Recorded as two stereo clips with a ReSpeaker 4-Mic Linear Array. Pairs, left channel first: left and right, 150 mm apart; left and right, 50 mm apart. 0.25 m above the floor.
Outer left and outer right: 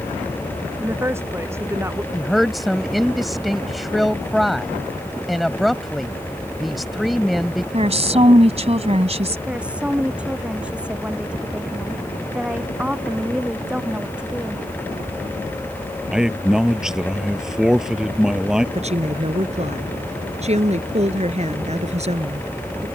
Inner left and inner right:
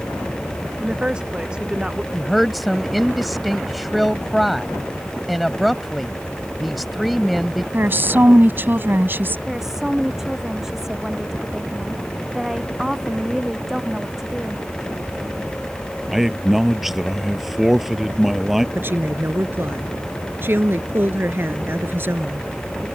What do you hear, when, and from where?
0.8 s a woman speaking: 15° right (ahead or behind)
2.1 s a woman speaking: centre (ahead or behind)
7.7 s a woman speaking: 40° right (ahead or behind)
9.5 s a woman speaking: 5° right (ahead or behind)
16.1 s a man speaking: 5° right (ahead or behind)
18.8 s a woman speaking: 45° right (ahead or behind)